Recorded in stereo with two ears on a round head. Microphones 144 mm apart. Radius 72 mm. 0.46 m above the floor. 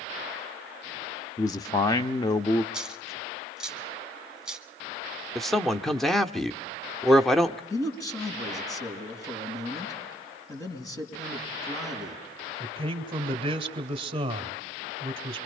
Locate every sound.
1.4 s a man speaking: 25° left (ahead or behind), 0.7 m
2.7 s a dropped coin: 5° right (ahead or behind), 1.7 m
5.3 s a man speaking: centre (ahead or behind), 0.7 m
7.7 s a man speaking: 25° left (ahead or behind), 4 m
12.6 s a man speaking: 35° right (ahead or behind), 2.0 m